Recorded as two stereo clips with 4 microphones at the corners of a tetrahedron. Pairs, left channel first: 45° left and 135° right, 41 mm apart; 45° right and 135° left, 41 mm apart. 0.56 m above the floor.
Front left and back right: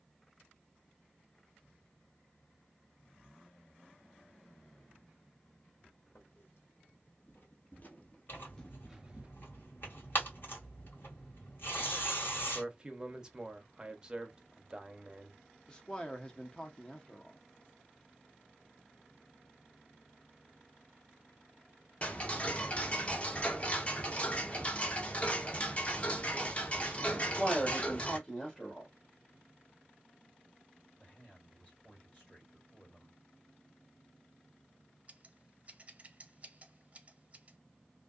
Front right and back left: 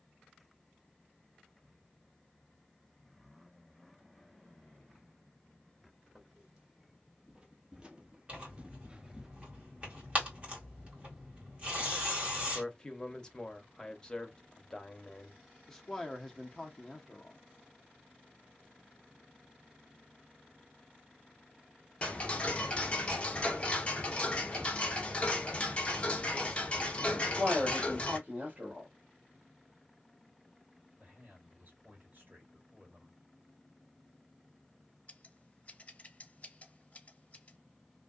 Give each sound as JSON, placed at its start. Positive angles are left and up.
{"t": 5.8, "sound": "footsteps", "azimuth_deg": 65, "distance_m": 2.0}
{"t": 8.3, "sound": "tearing paper", "azimuth_deg": 75, "distance_m": 1.5}
{"t": 12.6, "sound": "a man speaking", "azimuth_deg": -95, "distance_m": 0.6}
{"t": 15.7, "sound": "a man speaking", "azimuth_deg": 25, "distance_m": 0.6}
{"t": 22.0, "sound": "ticking", "azimuth_deg": 5, "distance_m": 0.7}
{"t": 27.2, "sound": "a man speaking", "azimuth_deg": 110, "distance_m": 1.5}
{"t": 31.0, "sound": "a man speaking", "azimuth_deg": 95, "distance_m": 1.8}
{"t": 35.1, "sound": "scissors", "azimuth_deg": -85, "distance_m": 0.6}